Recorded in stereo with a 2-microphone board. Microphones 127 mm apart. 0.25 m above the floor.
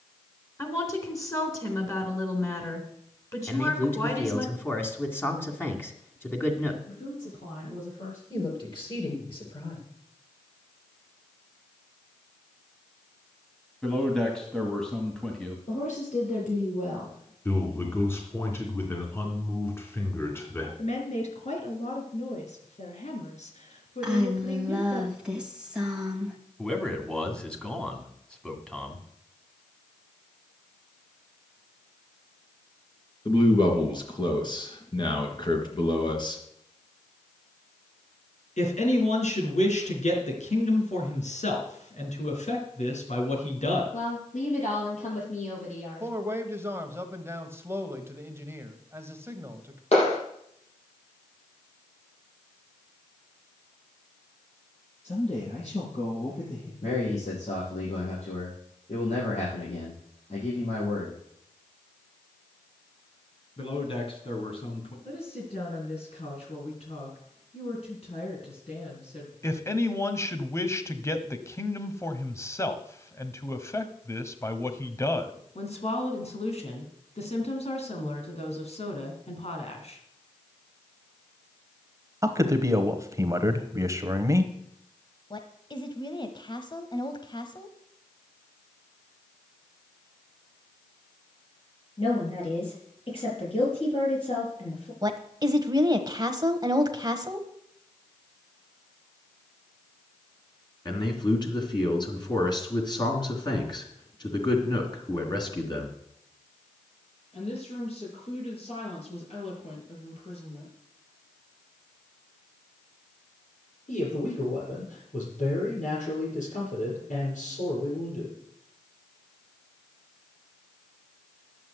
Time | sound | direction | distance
0.6 | a woman speaking | 25° left (ahead or behind) | 3 m
3.5 | a man speaking | 15° left (ahead or behind) | 2.5 m
6.9 | a woman speaking | 75° left (ahead or behind) | 8 m
8.3 | a woman speaking | 40° left (ahead or behind) | 5 m
13.8 | a man speaking | 5° left (ahead or behind) | 1.9 m
15.7 | a woman speaking | 75° left (ahead or behind) | 5 m
17.4 | a man speaking | 20° left (ahead or behind) | 3 m
20.8 | a woman speaking | 65° left (ahead or behind) | 3.5 m
24.0 | a woman speaking | 5° right (ahead or behind) | 1.6 m
26.6 | a man speaking | 10° left (ahead or behind) | 2.5 m
33.2 | a man speaking | 35° left (ahead or behind) | 3 m
38.6 | a man speaking | 65° left (ahead or behind) | 3.5 m
43.9 | a woman speaking | 75° left (ahead or behind) | 8 m
46.0 | a man speaking | 20° right (ahead or behind) | 1.6 m
49.9 | a clap | 60° left (ahead or behind) | 7.5 m
55.0 | a man speaking | 60° left (ahead or behind) | 9 m
56.8 | a man speaking | 65° left (ahead or behind) | 8 m
63.6 | a man speaking | 45° left (ahead or behind) | 3 m
65.0 | a woman speaking | 55° left (ahead or behind) | 3.5 m
69.4 | a man speaking | 25° left (ahead or behind) | 1.2 m
75.5 | a woman speaking | 55° left (ahead or behind) | 3 m
82.2 | a man speaking | 25° right (ahead or behind) | 1.2 m
85.3 | a woman speaking | 35° left (ahead or behind) | 1.2 m
92.0 | a woman speaking | 50° left (ahead or behind) | 6.5 m
95.0 | a woman speaking | 30° right (ahead or behind) | 1.2 m
100.8 | a man speaking | 35° left (ahead or behind) | 3 m
107.3 | a woman speaking | 55° left (ahead or behind) | 6 m
113.9 | a man speaking | 80° left | 7 m